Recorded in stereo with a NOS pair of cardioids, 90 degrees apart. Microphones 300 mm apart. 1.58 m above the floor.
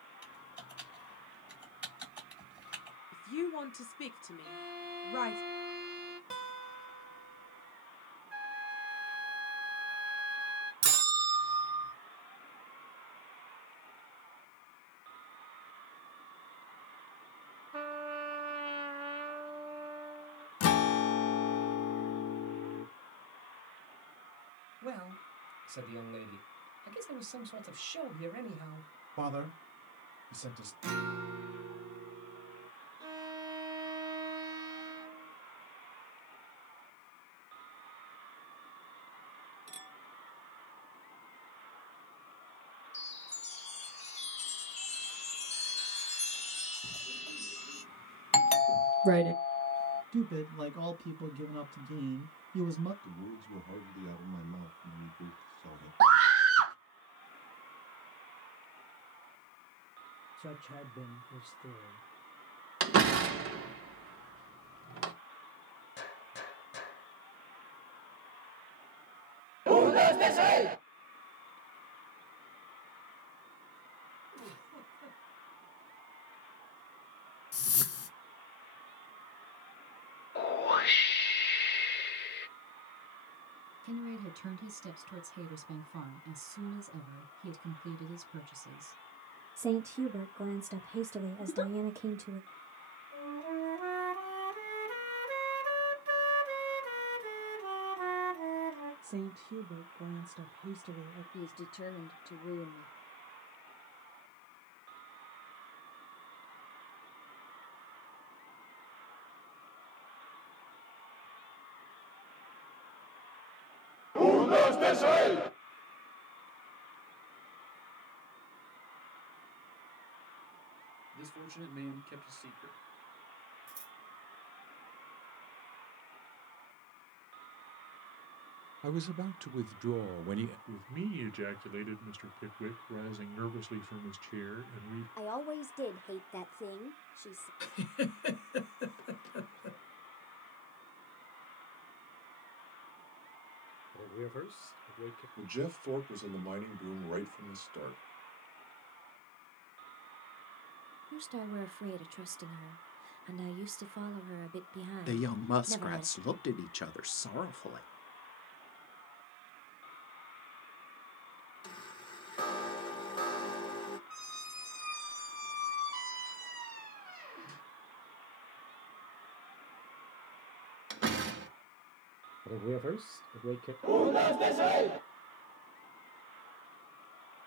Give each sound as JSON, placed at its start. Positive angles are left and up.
{"t": 0.2, "sound": "typing on a keyboard", "azimuth_deg": -5, "distance_m": 1.6}
{"t": 3.1, "sound": "a woman speaking", "azimuth_deg": 45, "distance_m": 0.6}
{"t": 4.4, "sound": "a violin", "azimuth_deg": -30, "distance_m": 1.4}
{"t": 6.3, "sound": "a guitar", "azimuth_deg": 0, "distance_m": 1.4}
{"t": 8.3, "sound": "a flute", "azimuth_deg": -5, "distance_m": 1.0}
{"t": 10.8, "sound": "a bell", "azimuth_deg": -60, "distance_m": 1.3}
{"t": 17.7, "sound": "a trumpet", "azimuth_deg": -15, "distance_m": 1.0}
{"t": 20.6, "sound": "a guitar", "azimuth_deg": 60, "distance_m": 0.6}
{"t": 24.8, "sound": "a man speaking", "azimuth_deg": -65, "distance_m": 1.2}
{"t": 29.2, "sound": "a man speaking", "azimuth_deg": -65, "distance_m": 1.2}
{"t": 30.8, "sound": "a guitar", "azimuth_deg": -70, "distance_m": 0.7}
{"t": 33.0, "sound": "a violin", "azimuth_deg": -15, "distance_m": 0.5}
{"t": 39.7, "sound": "a clink", "azimuth_deg": -25, "distance_m": 1.5}
{"t": 42.9, "sound": "a chime", "azimuth_deg": 20, "distance_m": 0.8}
{"t": 46.8, "sound": "writing", "azimuth_deg": -45, "distance_m": 0.8}
{"t": 48.3, "sound": "a doorbell", "azimuth_deg": 20, "distance_m": 1.1}
{"t": 50.1, "sound": "a man speaking", "azimuth_deg": -65, "distance_m": 1.7}
{"t": 53.0, "sound": "a man speaking", "azimuth_deg": -45, "distance_m": 1.5}
{"t": 56.0, "sound": "a scream", "azimuth_deg": -50, "distance_m": 0.7}
{"t": 60.4, "sound": "a man speaking", "azimuth_deg": 0, "distance_m": 0.7}
{"t": 62.8, "sound": "a door slam", "azimuth_deg": -50, "distance_m": 1.1}
{"t": 66.0, "sound": "a gunshot", "azimuth_deg": 40, "distance_m": 0.9}
{"t": 69.7, "sound": "a shout", "azimuth_deg": -30, "distance_m": 0.6}
{"t": 74.3, "sound": "a giggle", "azimuth_deg": -65, "distance_m": 1.4}
{"t": 77.5, "sound": "a whoosh", "azimuth_deg": 55, "distance_m": 0.8}
{"t": 80.3, "sound": "a whoosh", "azimuth_deg": 35, "distance_m": 0.6}
{"t": 83.8, "sound": "a woman speaking", "azimuth_deg": -65, "distance_m": 1.6}
{"t": 89.6, "sound": "a woman speaking", "azimuth_deg": -10, "distance_m": 0.9}
{"t": 91.4, "sound": "a giggle", "azimuth_deg": 25, "distance_m": 0.8}
{"t": 93.1, "sound": "a flute", "azimuth_deg": -70, "distance_m": 1.3}
{"t": 99.0, "sound": "a woman speaking", "azimuth_deg": -35, "distance_m": 0.6}
{"t": 101.3, "sound": "a woman speaking", "azimuth_deg": 35, "distance_m": 0.5}
{"t": 114.2, "sound": "a shout", "azimuth_deg": 0, "distance_m": 0.8}
{"t": 121.1, "sound": "a man speaking", "azimuth_deg": -30, "distance_m": 1.2}
{"t": 123.7, "sound": "scissors", "azimuth_deg": -65, "distance_m": 1.6}
{"t": 128.8, "sound": "a man speaking", "azimuth_deg": -50, "distance_m": 0.5}
{"t": 130.7, "sound": "a man speaking", "azimuth_deg": -40, "distance_m": 0.8}
{"t": 135.2, "sound": "a woman speaking", "azimuth_deg": 10, "distance_m": 0.8}
{"t": 137.6, "sound": "a giggle", "azimuth_deg": 50, "distance_m": 0.8}
{"t": 143.9, "sound": "a man speaking", "azimuth_deg": 45, "distance_m": 0.8}
{"t": 145.4, "sound": "a man speaking", "azimuth_deg": -30, "distance_m": 1.3}
{"t": 151.1, "sound": "a woman speaking", "azimuth_deg": -45, "distance_m": 0.6}
{"t": 155.1, "sound": "a woman speaking", "azimuth_deg": 45, "distance_m": 0.6}
{"t": 161.6, "sound": "a chime", "azimuth_deg": 15, "distance_m": 0.9}
{"t": 164.1, "sound": "a squeak", "azimuth_deg": -30, "distance_m": 1.5}
{"t": 170.9, "sound": "a door slam", "azimuth_deg": -40, "distance_m": 1.0}
{"t": 172.4, "sound": "a man speaking", "azimuth_deg": -15, "distance_m": 0.5}
{"t": 173.8, "sound": "a shout", "azimuth_deg": -20, "distance_m": 0.8}